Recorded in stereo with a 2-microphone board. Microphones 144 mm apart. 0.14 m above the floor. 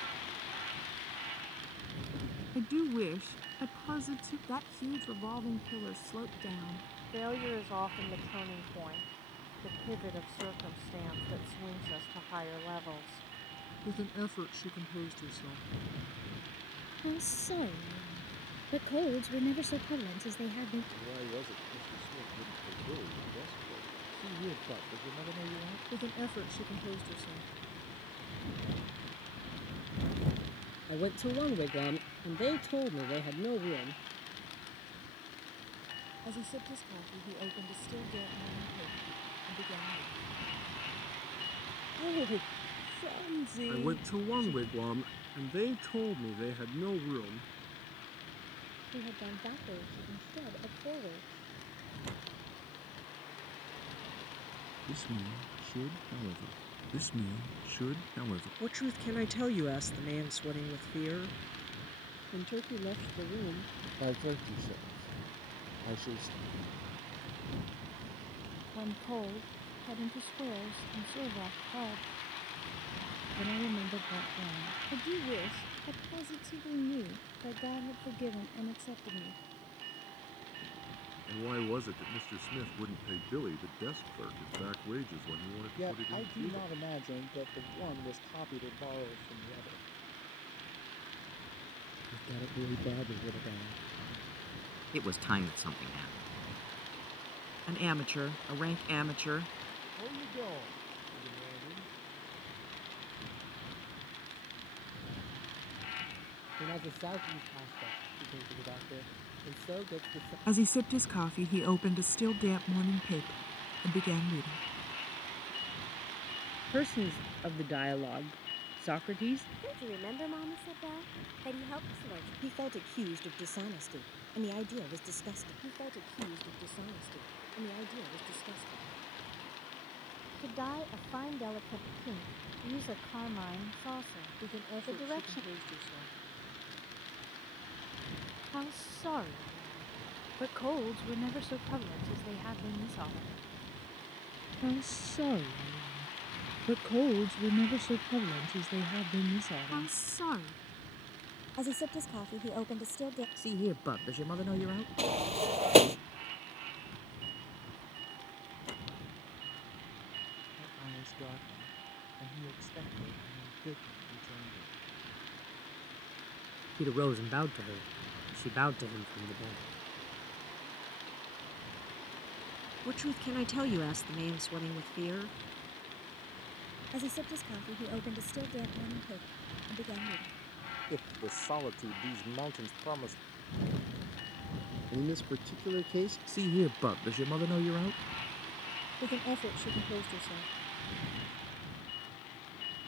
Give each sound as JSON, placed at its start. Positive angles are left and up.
{"t": 2.5, "sound": "a woman speaking", "side_deg": -15}
{"t": 4.5, "sound": "a woman speaking", "side_deg": 20}
{"t": 7.1, "sound": "a woman speaking", "side_deg": -20}
{"t": 13.8, "sound": "a woman speaking", "side_deg": 30}
{"t": 17.0, "sound": "a woman speaking", "side_deg": 50}
{"t": 20.9, "sound": "a man speaking", "side_deg": -35}
{"t": 24.1, "sound": "a woman speaking", "side_deg": -30}
{"t": 25.9, "sound": "a woman speaking", "side_deg": 35}
{"t": 30.9, "sound": "a man speaking", "side_deg": 50}
{"t": 36.2, "sound": "a woman speaking", "side_deg": -60}
{"t": 42.0, "sound": "a woman speaking", "side_deg": -55}
{"t": 43.7, "sound": "a man speaking", "side_deg": -20}
{"t": 48.9, "sound": "a woman speaking", "side_deg": -75}
{"t": 54.9, "sound": "a man speaking", "side_deg": -40}
{"t": 56.9, "sound": "a man speaking", "side_deg": 15}
{"t": 58.6, "sound": "a woman speaking", "side_deg": 0}
{"t": 62.3, "sound": "a woman speaking", "side_deg": 70}
{"t": 64.0, "sound": "a man speaking", "side_deg": -75}
{"t": 68.8, "sound": "a woman speaking", "side_deg": -10}
{"t": 73.4, "sound": "a woman speaking", "side_deg": 5}
{"t": 74.9, "sound": "a woman speaking", "side_deg": 60}
{"t": 81.3, "sound": "a man speaking", "side_deg": -15}
{"t": 85.8, "sound": "a man speaking", "side_deg": 60}
{"t": 92.1, "sound": "a man speaking", "side_deg": 65}
{"t": 94.9, "sound": "a man speaking", "side_deg": -10}
{"t": 97.7, "sound": "a man speaking", "side_deg": -10}
{"t": 100.0, "sound": "a man speaking", "side_deg": -10}
{"t": 106.6, "sound": "a man speaking", "side_deg": -25}
{"t": 110.5, "sound": "a woman speaking", "side_deg": 15}
{"t": 116.7, "sound": "a man speaking", "side_deg": -5}
{"t": 119.6, "sound": "a woman speaking", "side_deg": -5}
{"t": 122.4, "sound": "a woman speaking", "side_deg": -45}
{"t": 125.6, "sound": "a woman speaking", "side_deg": 70}
{"t": 130.4, "sound": "a woman speaking", "side_deg": 10}
{"t": 134.4, "sound": "a woman speaking", "side_deg": -35}
{"t": 138.5, "sound": "a woman speaking", "side_deg": 0}
{"t": 144.6, "sound": "a woman speaking", "side_deg": 0}
{"t": 149.7, "sound": "a woman speaking", "side_deg": 15}
{"t": 151.6, "sound": "a woman speaking", "side_deg": 20}
{"t": 153.4, "sound": "a woman speaking", "side_deg": 20}
{"t": 155.0, "sound": "a sliding door", "side_deg": -50}
{"t": 160.6, "sound": "a woman speaking", "side_deg": -20}
{"t": 166.8, "sound": "a man speaking", "side_deg": -15}
{"t": 172.8, "sound": "a woman speaking", "side_deg": 5}
{"t": 176.9, "sound": "a woman speaking", "side_deg": -20}
{"t": 180.9, "sound": "a man speaking", "side_deg": 40}
{"t": 184.9, "sound": "a man speaking", "side_deg": -40}
{"t": 186.3, "sound": "a woman speaking", "side_deg": -20}
{"t": 189.0, "sound": "a woman speaking", "side_deg": 65}